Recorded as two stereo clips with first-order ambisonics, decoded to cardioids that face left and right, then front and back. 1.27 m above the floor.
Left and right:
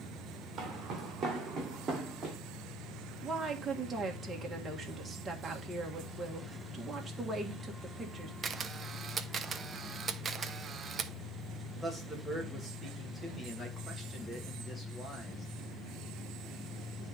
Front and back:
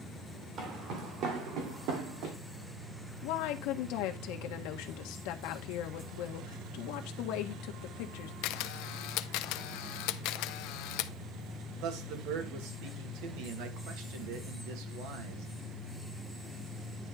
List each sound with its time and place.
0.6 s footsteps: 140° right, 2 m; by 2.4 s 165° right, 3.5 m
3.2 s a woman speaking: 15° right, 1.3 m
8.4 s a camera shutter: 25° right, 0.5 m
11.8 s a man speaking: 170° left, 2 m